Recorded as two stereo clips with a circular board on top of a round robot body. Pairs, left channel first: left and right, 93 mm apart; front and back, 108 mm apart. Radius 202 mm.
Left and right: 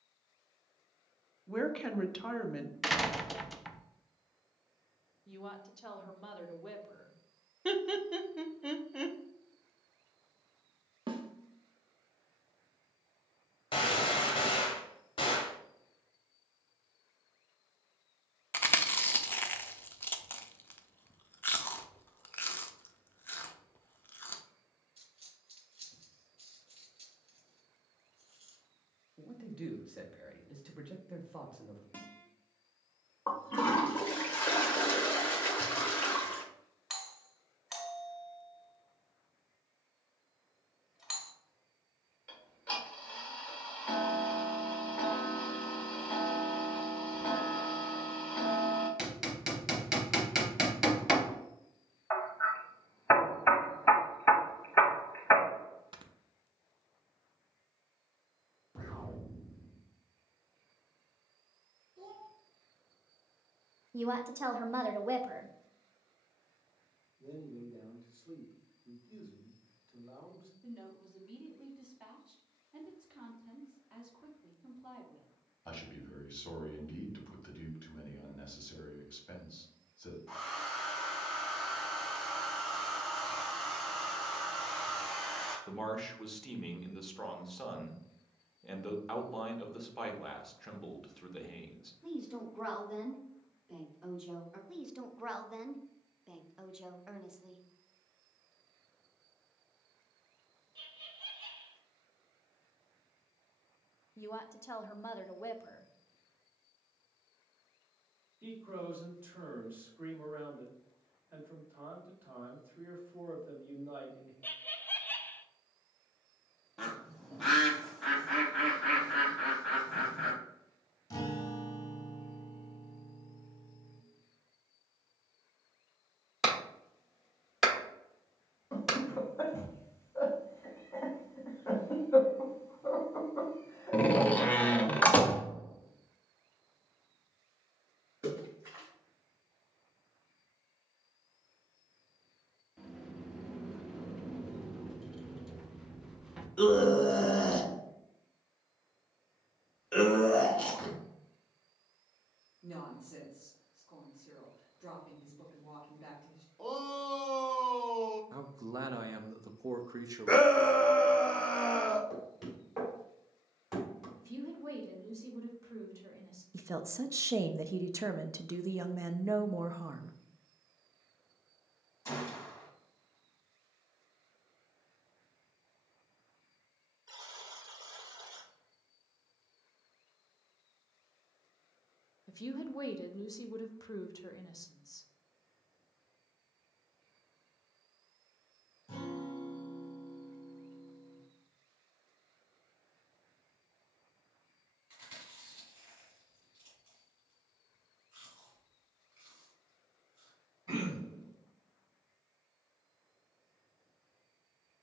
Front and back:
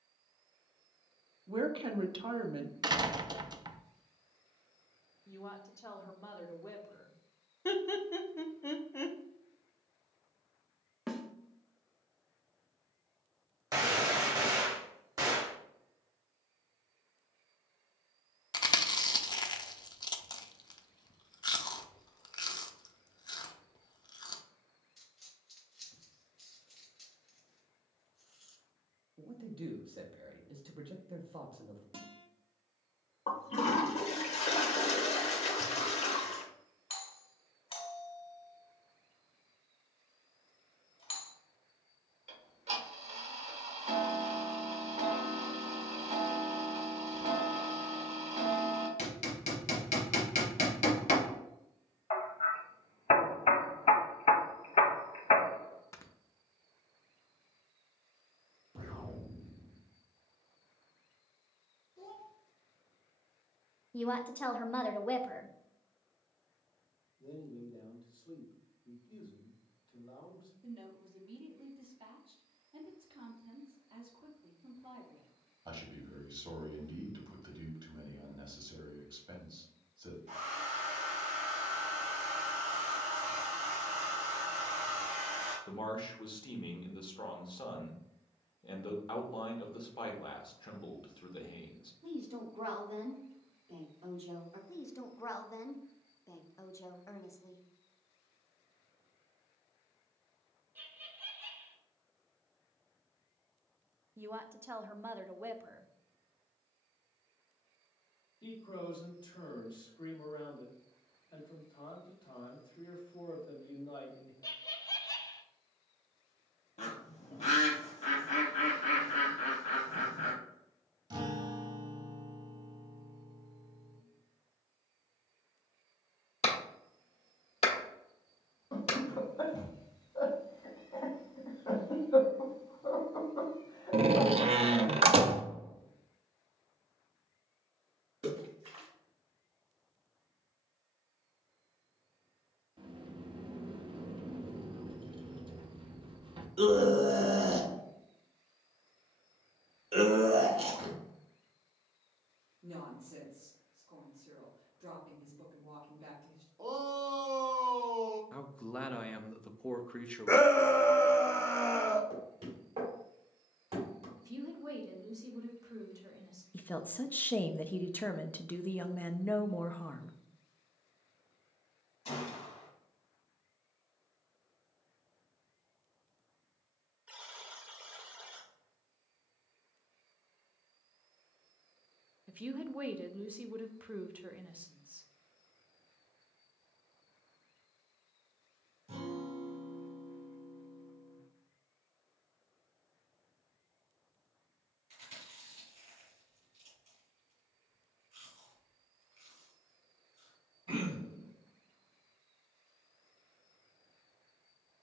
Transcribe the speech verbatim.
Where can retirement... You ought to tell her mother to whip her. What they do, said Perry, is to project their thoughts into the... You ought to tell her mother to whip her. Then he lay down to sleep, refusing to allow himself... The note was immediately dispatched, and its contents as quickly complied with. I should be very sorry indeed to put the Duke to any unnecessary expense, said... The marsh was steaming in the strong sun, and the outline of the spyglass trembled through the haze. Please don't growl then, begged Ojo. Or please don't growl then, begged Ojo earnestly. You ought to tell her mother to whip her. He crows in turn scream around it, and from time to time three or four of them unite in... Nonsense, scorned Cyril, dropping his book and walking back to his... Oh! How glad I am that the poor creature... If you had waited, Lucy would have proved her innocence. He felt such shame that he determined to do the young man no more harm. If you had waited, Lucy would have proved her innocence.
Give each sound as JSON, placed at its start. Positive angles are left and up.
{"t": 1.5, "sound": "a woman speaking", "azimuth_deg": 170, "distance_m": 0.8}
{"t": 2.8, "sound": "a door slam", "azimuth_deg": 180, "distance_m": 0.6}
{"t": 5.3, "sound": "a woman speaking", "azimuth_deg": 10, "distance_m": 1.1}
{"t": 7.7, "sound": "laughter", "azimuth_deg": -20, "distance_m": 0.8}
{"t": 11.1, "sound": "a snare drum", "azimuth_deg": -95, "distance_m": 0.8}
{"t": 13.7, "sound": "a gunshot", "azimuth_deg": 125, "distance_m": 0.7}
{"t": 18.5, "sound": "chewing", "azimuth_deg": 30, "distance_m": 0.7}
{"t": 25.0, "sound": "a dropped coin", "azimuth_deg": -90, "distance_m": 0.8}
{"t": 29.2, "sound": "a man speaking", "azimuth_deg": -165, "distance_m": 0.9}
{"t": 31.9, "sound": "a guitar", "azimuth_deg": 160, "distance_m": 0.8}
{"t": 33.3, "sound": "a toilet flushing", "azimuth_deg": 20, "distance_m": 0.8}
{"t": 36.9, "sound": "a doorbell", "azimuth_deg": -5, "distance_m": 1.7}
{"t": 42.3, "sound": "ticking", "azimuth_deg": 165, "distance_m": 1.3}
{"t": 49.0, "sound": "hammering", "azimuth_deg": -5, "distance_m": 0.9}
{"t": 52.1, "sound": "hammering", "azimuth_deg": 20, "distance_m": 1.1}
{"t": 55.9, "sound": "snoring", "azimuth_deg": -65, "distance_m": 0.6}
{"t": 58.8, "sound": "an explosion", "azimuth_deg": 160, "distance_m": 2.5}
{"t": 62.0, "sound": "a child speaking", "azimuth_deg": -55, "distance_m": 1.2}
{"t": 63.9, "sound": "a woman speaking", "azimuth_deg": -60, "distance_m": 0.8}
{"t": 67.2, "sound": "a man speaking", "azimuth_deg": -35, "distance_m": 1.8}
{"t": 70.6, "sound": "a woman speaking", "azimuth_deg": -165, "distance_m": 1.9}
{"t": 75.7, "sound": "a man speaking", "azimuth_deg": 160, "distance_m": 1.9}
{"t": 80.3, "sound": "a hair dryer", "azimuth_deg": 175, "distance_m": 0.7}
{"t": 85.7, "sound": "a man speaking", "azimuth_deg": 5, "distance_m": 1.2}
{"t": 92.0, "sound": "a woman speaking", "azimuth_deg": -170, "distance_m": 2.0}
{"t": 94.7, "sound": "a woman speaking", "azimuth_deg": -10, "distance_m": 0.9}
{"t": 100.8, "sound": "laughter", "azimuth_deg": -120, "distance_m": 1.4}
{"t": 104.2, "sound": "a woman speaking", "azimuth_deg": 125, "distance_m": 0.7}
{"t": 108.4, "sound": "a man speaking", "azimuth_deg": -25, "distance_m": 1.9}
{"t": 114.4, "sound": "laughter", "azimuth_deg": 30, "distance_m": 0.7}
{"t": 116.8, "sound": "a bird", "azimuth_deg": 0, "distance_m": 0.7}
{"t": 121.1, "sound": "a guitar", "azimuth_deg": 140, "distance_m": 1.1}
{"t": 126.4, "sound": "a clap", "azimuth_deg": 0, "distance_m": 1.4}
{"t": 128.7, "sound": "laughter", "azimuth_deg": 35, "distance_m": 1.3}
{"t": 133.9, "sound": "a door slam", "azimuth_deg": 160, "distance_m": 0.6}
{"t": 138.2, "sound": "a splash", "azimuth_deg": -155, "distance_m": 1.5}
{"t": 142.8, "sound": "a sliding door", "azimuth_deg": -175, "distance_m": 0.8}
{"t": 146.6, "sound": "a scream", "azimuth_deg": 165, "distance_m": 1.4}
{"t": 152.6, "sound": "a woman speaking", "azimuth_deg": -170, "distance_m": 1.8}
{"t": 156.6, "sound": "a shout", "azimuth_deg": 175, "distance_m": 1.1}
{"t": 158.3, "sound": "a man speaking", "azimuth_deg": -75, "distance_m": 0.8}
{"t": 160.3, "sound": "a shout", "azimuth_deg": 30, "distance_m": 1.1}
{"t": 162.1, "sound": "knocking", "azimuth_deg": 180, "distance_m": 2.5}
{"t": 164.2, "sound": "a woman speaking", "azimuth_deg": -135, "distance_m": 1.6}
{"t": 166.5, "sound": "a woman speaking", "azimuth_deg": -60, "distance_m": 0.7}
{"t": 172.1, "sound": "a gunshot", "azimuth_deg": 25, "distance_m": 1.1}
{"t": 177.1, "sound": "a buzzer", "azimuth_deg": -110, "distance_m": 1.6}
{"t": 182.3, "sound": "a woman speaking", "azimuth_deg": 110, "distance_m": 0.7}
{"t": 188.9, "sound": "a guitar", "azimuth_deg": 150, "distance_m": 1.2}
{"t": 194.9, "sound": "chewing", "azimuth_deg": -165, "distance_m": 2.0}
{"t": 200.7, "sound": "throat clearing", "azimuth_deg": -145, "distance_m": 1.8}